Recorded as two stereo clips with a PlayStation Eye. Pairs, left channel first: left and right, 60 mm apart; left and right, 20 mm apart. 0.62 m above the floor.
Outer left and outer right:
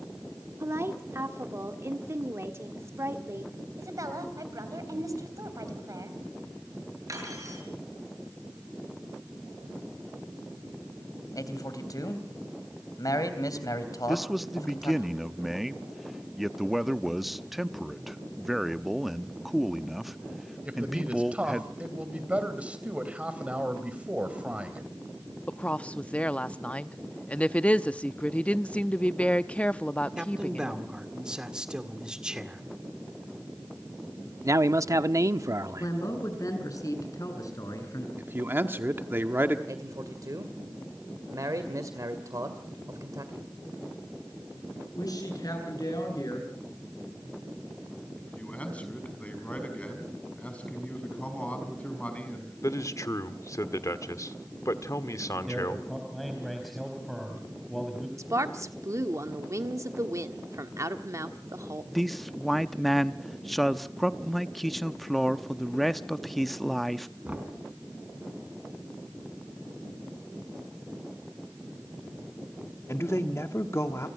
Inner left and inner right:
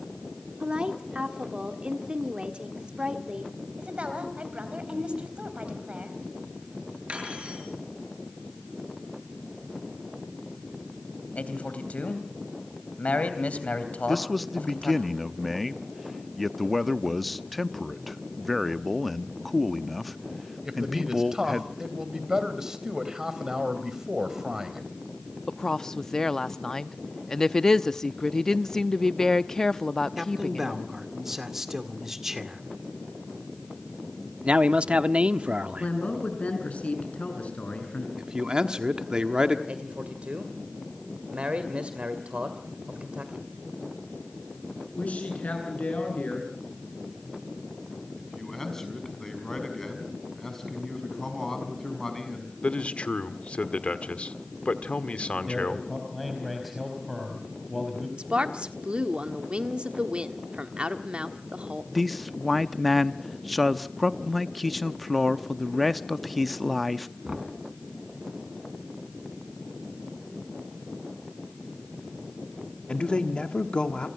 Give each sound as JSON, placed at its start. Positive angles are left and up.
{"t": 0.6, "sound": "a woman speaking", "side_deg": -45, "distance_m": 1.8}
{"t": 3.8, "sound": "a woman speaking", "side_deg": -60, "distance_m": 4.0}
{"t": 7.1, "sound": "cutlery clinking", "side_deg": -55, "distance_m": 7.0}
{"t": 11.3, "sound": "a man speaking", "side_deg": 70, "distance_m": 3.0}
{"t": 14.1, "sound": "a man speaking", "side_deg": 0, "distance_m": 0.6}
{"t": 20.6, "sound": "a man speaking", "side_deg": -20, "distance_m": 3.0}
{"t": 25.5, "sound": "a woman speaking", "side_deg": 20, "distance_m": 0.5}
{"t": 30.2, "sound": "a man speaking", "side_deg": -10, "distance_m": 2.0}
{"t": 34.4, "sound": "a man speaking", "side_deg": -55, "distance_m": 0.9}
{"t": 35.8, "sound": "a man speaking", "side_deg": 60, "distance_m": 6.5}
{"t": 38.2, "sound": "a man speaking", "side_deg": -35, "distance_m": 1.3}
{"t": 39.7, "sound": "a man speaking", "side_deg": -60, "distance_m": 2.0}
{"t": 45.0, "sound": "a woman speaking", "side_deg": 75, "distance_m": 8.5}
{"t": 48.2, "sound": "a man speaking", "side_deg": 20, "distance_m": 5.5}
{"t": 52.6, "sound": "a man speaking", "side_deg": 55, "distance_m": 1.6}
{"t": 55.5, "sound": "a man speaking", "side_deg": 0, "distance_m": 4.0}
{"t": 58.2, "sound": "a woman speaking", "side_deg": -50, "distance_m": 1.3}
{"t": 61.9, "sound": "a man speaking", "side_deg": 0, "distance_m": 0.7}
{"t": 67.2, "sound": "knocking", "side_deg": -20, "distance_m": 3.5}
{"t": 72.9, "sound": "a man speaking", "side_deg": 45, "distance_m": 1.4}